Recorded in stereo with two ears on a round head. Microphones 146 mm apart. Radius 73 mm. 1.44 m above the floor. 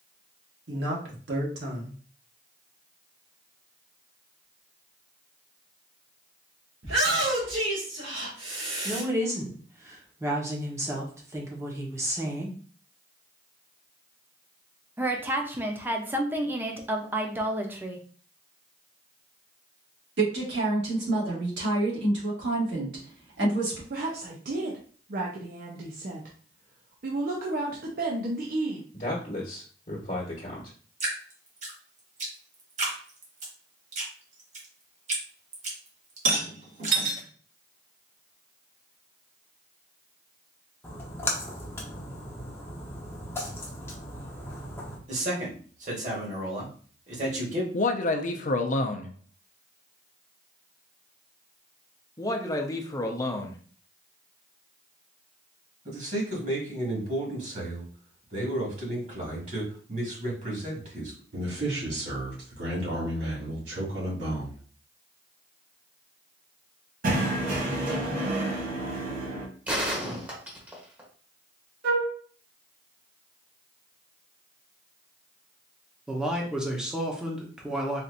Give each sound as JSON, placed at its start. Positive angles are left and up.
{"t": 0.7, "sound": "a man speaking", "side_deg": -80, "distance_m": 1.4}
{"t": 6.8, "sound": "a shout", "side_deg": -80, "distance_m": 2.0}
{"t": 8.8, "sound": "a woman speaking", "side_deg": -15, "distance_m": 1.0}
{"t": 15.0, "sound": "a woman speaking", "side_deg": -15, "distance_m": 0.7}
{"t": 20.2, "sound": "a woman speaking", "side_deg": -75, "distance_m": 1.9}
{"t": 23.9, "sound": "a woman speaking", "side_deg": -60, "distance_m": 0.7}
{"t": 28.9, "sound": "a man speaking", "side_deg": 45, "distance_m": 1.2}
{"t": 31.0, "sound": "dripping", "side_deg": -45, "distance_m": 1.4}
{"t": 36.2, "sound": "a rattle", "side_deg": -65, "distance_m": 2.5}
{"t": 40.8, "sound": "a splash", "side_deg": 15, "distance_m": 0.9}
{"t": 45.1, "sound": "a man speaking", "side_deg": -45, "distance_m": 1.5}
{"t": 47.7, "sound": "a man speaking", "side_deg": 50, "distance_m": 0.5}
{"t": 52.2, "sound": "a man speaking", "side_deg": 20, "distance_m": 0.7}
{"t": 55.9, "sound": "a man speaking", "side_deg": -45, "distance_m": 1.7}
{"t": 61.3, "sound": "a man speaking", "side_deg": -80, "distance_m": 2.5}
{"t": 67.0, "sound": "knocking", "side_deg": -55, "distance_m": 1.6}
{"t": 69.7, "sound": "a gunshot", "side_deg": -10, "distance_m": 1.1}
{"t": 71.8, "sound": "a flute", "side_deg": -80, "distance_m": 2.5}
{"t": 76.1, "sound": "a man speaking", "side_deg": -5, "distance_m": 0.9}